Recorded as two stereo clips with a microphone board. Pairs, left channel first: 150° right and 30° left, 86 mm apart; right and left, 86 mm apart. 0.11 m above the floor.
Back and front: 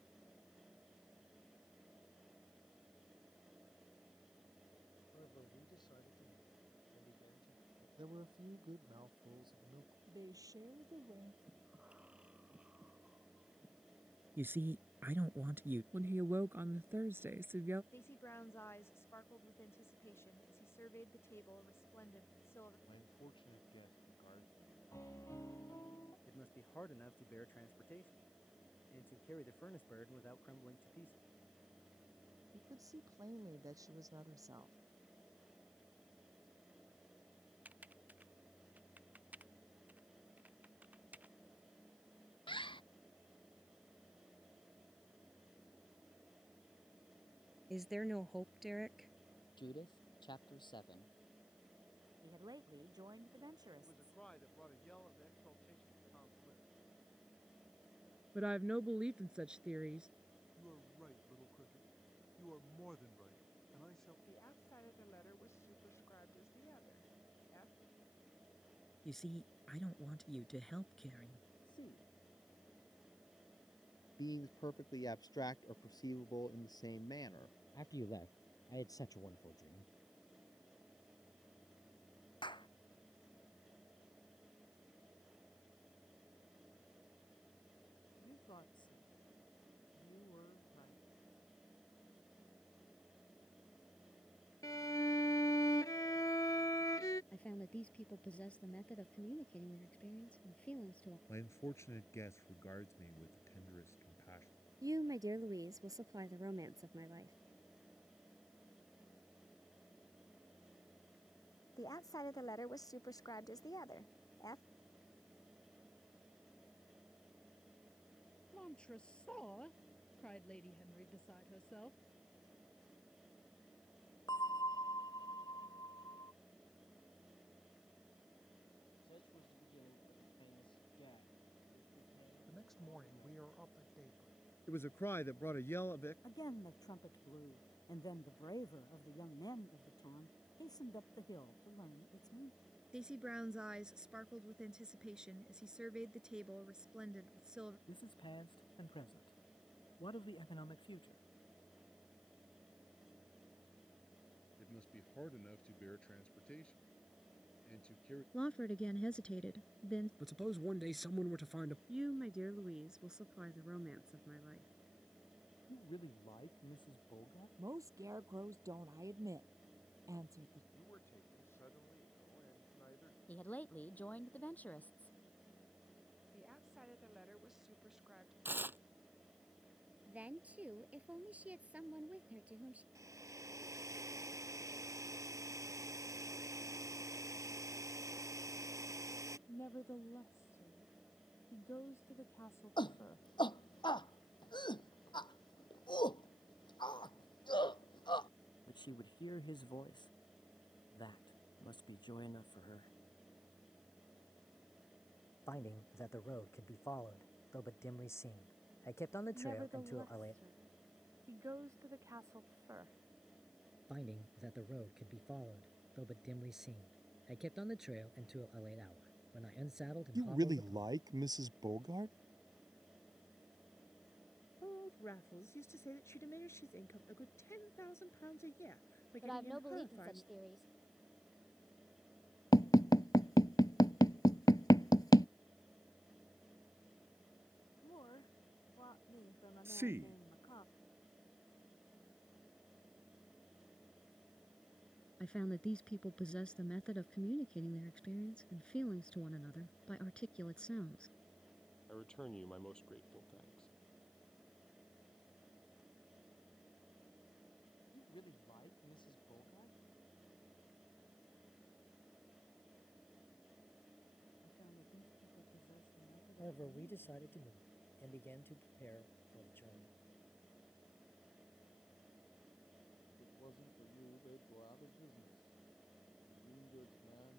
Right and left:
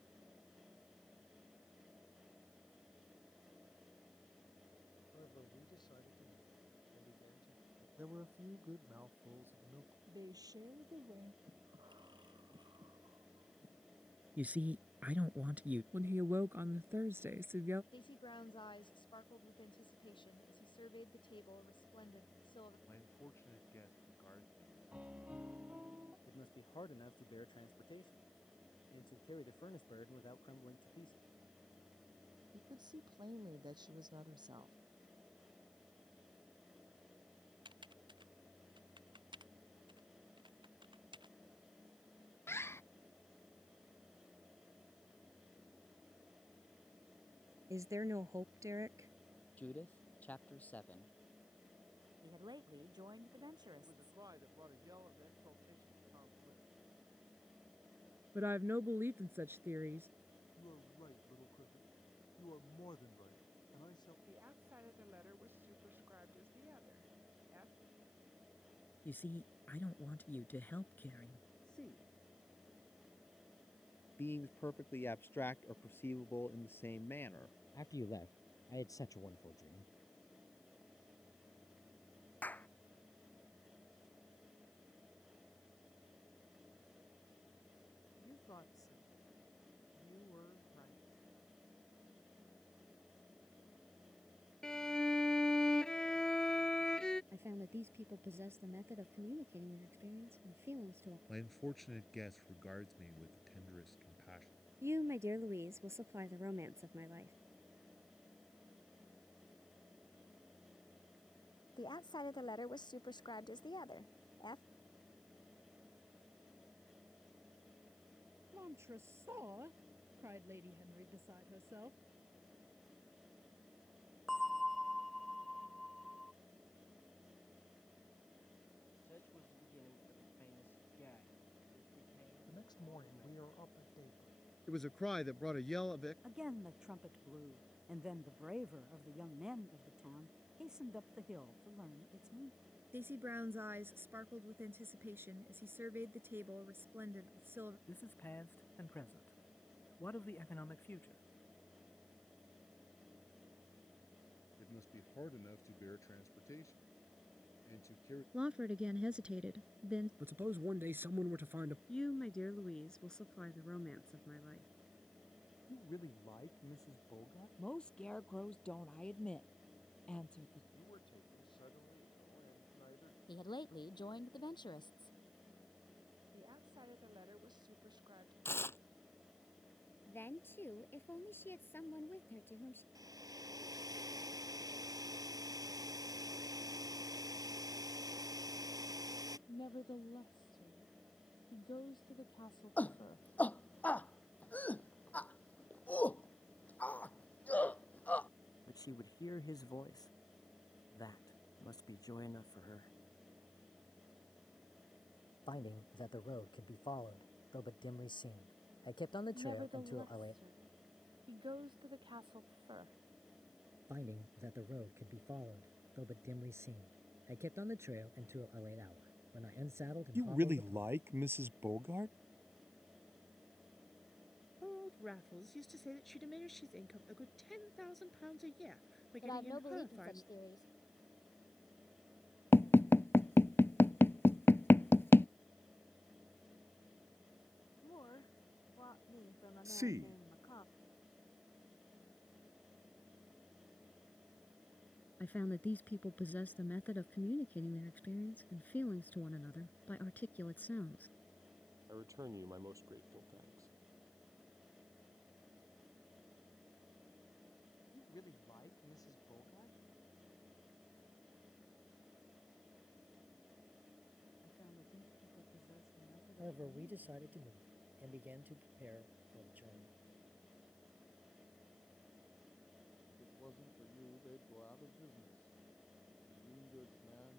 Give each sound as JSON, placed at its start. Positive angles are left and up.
{"t": 5.1, "sound": "a man speaking", "azimuth_deg": -120}
{"t": 8.0, "sound": "a man speaking", "azimuth_deg": 30}
{"t": 10.1, "sound": "a woman speaking", "azimuth_deg": 65}
{"t": 11.5, "sound": "breathing", "azimuth_deg": 105}
{"t": 14.4, "sound": "a man speaking", "azimuth_deg": 45}
{"t": 15.9, "sound": "a woman speaking", "azimuth_deg": 65}
{"t": 17.9, "sound": "a woman speaking", "azimuth_deg": -90}
{"t": 22.9, "sound": "a man speaking", "azimuth_deg": -150}
{"t": 24.9, "sound": "a piano", "azimuth_deg": 160}
{"t": 26.3, "sound": "a man speaking", "azimuth_deg": -85}
{"t": 32.5, "sound": "a woman speaking", "azimuth_deg": 70}
{"t": 37.6, "sound": "typing on a keyboard", "azimuth_deg": 100}
{"t": 42.5, "sound": "a bird", "azimuth_deg": -150}
{"t": 47.7, "sound": "a woman speaking", "azimuth_deg": 115}
{"t": 49.6, "sound": "a man speaking", "azimuth_deg": -160}
{"t": 52.2, "sound": "a woman speaking", "azimuth_deg": 65}
{"t": 53.8, "sound": "a man speaking", "azimuth_deg": 130}
{"t": 58.4, "sound": "a woman speaking", "azimuth_deg": 95}
{"t": 60.6, "sound": "a man speaking", "azimuth_deg": -65}
{"t": 64.2, "sound": "a woman speaking", "azimuth_deg": 155}
{"t": 69.0, "sound": "a man speaking", "azimuth_deg": -70}
{"t": 71.6, "sound": "a man speaking", "azimuth_deg": -170}
{"t": 74.2, "sound": "a man speaking", "azimuth_deg": -145}
{"t": 77.7, "sound": "a man speaking", "azimuth_deg": -120}
{"t": 82.4, "sound": "a clap", "azimuth_deg": -160}
{"t": 88.2, "sound": "a woman speaking", "azimuth_deg": -135}
{"t": 94.6, "sound": "a violin", "azimuth_deg": -170}
{"t": 97.3, "sound": "a woman speaking", "azimuth_deg": 140}
{"t": 101.3, "sound": "a man speaking", "azimuth_deg": -175}
{"t": 104.8, "sound": "a woman speaking", "azimuth_deg": 50}
{"t": 111.8, "sound": "a woman speaking", "azimuth_deg": -110}
{"t": 118.5, "sound": "a woman speaking", "azimuth_deg": 135}
{"t": 124.3, "sound": "a bell", "azimuth_deg": 180}
{"t": 129.0, "sound": "a man speaking", "azimuth_deg": -155}
{"t": 132.5, "sound": "a man speaking", "azimuth_deg": -65}
{"t": 134.7, "sound": "a man speaking", "azimuth_deg": -170}
{"t": 136.2, "sound": "a woman speaking", "azimuth_deg": 170}
{"t": 142.9, "sound": "a woman speaking", "azimuth_deg": 100}
{"t": 147.9, "sound": "a man speaking", "azimuth_deg": -155}
{"t": 154.6, "sound": "a man speaking", "azimuth_deg": -80}
{"t": 158.3, "sound": "a woman speaking", "azimuth_deg": 150}
{"t": 160.2, "sound": "a man speaking", "azimuth_deg": 120}
{"t": 161.9, "sound": "a woman speaking", "azimuth_deg": -30}
{"t": 165.7, "sound": "a man speaking", "azimuth_deg": -135}
{"t": 167.6, "sound": "a woman speaking", "azimuth_deg": -15}
{"t": 170.7, "sound": "a man speaking", "azimuth_deg": -90}
{"t": 173.3, "sound": "a woman speaking", "azimuth_deg": -80}
{"t": 176.3, "sound": "a woman speaking", "azimuth_deg": 115}
{"t": 178.4, "sound": "tearing paper", "azimuth_deg": -35}
{"t": 180.1, "sound": "a woman speaking", "azimuth_deg": -40}
{"t": 182.9, "sound": "a hair dryer", "azimuth_deg": 70}
{"t": 189.5, "sound": "a woman speaking", "azimuth_deg": -95}
{"t": 192.8, "sound": "a shout", "azimuth_deg": -160}
{"t": 198.7, "sound": "a man speaking", "azimuth_deg": -125}
{"t": 205.5, "sound": "a man speaking", "azimuth_deg": -95}
{"t": 209.3, "sound": "a woman speaking", "azimuth_deg": 80}
{"t": 213.9, "sound": "a man speaking", "azimuth_deg": 110}
{"t": 220.2, "sound": "a man speaking", "azimuth_deg": 40}
{"t": 224.6, "sound": "a woman speaking", "azimuth_deg": -175}
{"t": 229.2, "sound": "a woman speaking", "azimuth_deg": -60}
{"t": 232.5, "sound": "tapping", "azimuth_deg": -140}
{"t": 237.8, "sound": "a woman speaking", "azimuth_deg": -125}
{"t": 239.7, "sound": "a man speaking", "azimuth_deg": 75}
{"t": 245.2, "sound": "a woman speaking", "azimuth_deg": -95}
{"t": 251.9, "sound": "a man speaking", "azimuth_deg": 130}
{"t": 257.9, "sound": "a man speaking", "azimuth_deg": -130}
{"t": 264.4, "sound": "a woman speaking", "azimuth_deg": -135}
{"t": 266.4, "sound": "a man speaking", "azimuth_deg": 150}
{"t": 273.1, "sound": "a man speaking", "azimuth_deg": -160}